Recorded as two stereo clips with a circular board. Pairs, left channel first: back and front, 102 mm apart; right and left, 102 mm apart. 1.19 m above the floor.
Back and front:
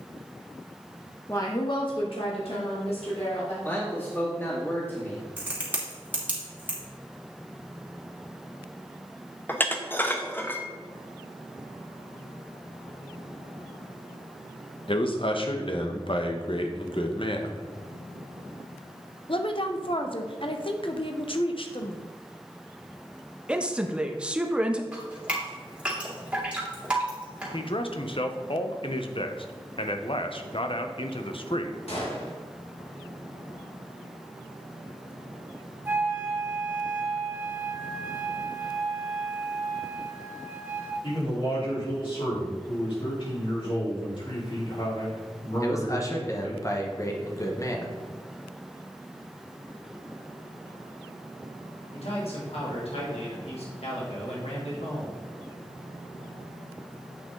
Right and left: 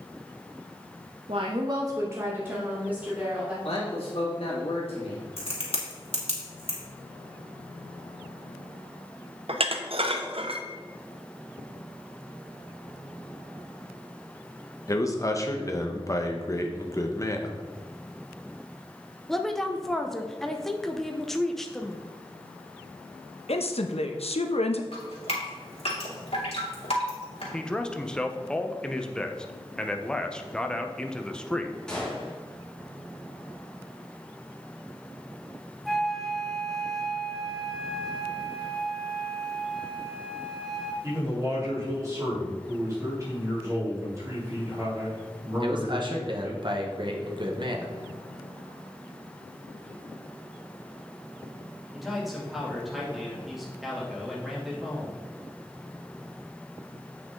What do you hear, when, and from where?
1.3 s a woman speaking: 115° left, 0.7 m; by 3.5 s 170° left, 3 m
3.6 s a man speaking: 110° right, 2.5 m
5.4 s a crack: 70° right, 2.5 m
9.5 s dishes clattering: 110° left, 0.8 m
14.9 s a man speaking: 150° right, 1.0 m
19.3 s a woman speaking: 175° right, 0.7 m
23.5 s a woman speaking: 80° right, 0.9 m
24.9 s dripping: 75° right, 2.5 m
27.5 s a man speaking: 170° right, 0.7 m
31.9 s a gunshot: 175° right, 2.5 m
35.9 s a flute: 10° left, 0.9 m
41.0 s a man speaking: 150° left, 3.5 m
45.6 s a man speaking: 125° left, 1.0 m
51.9 s a man speaking: straight behind, 2 m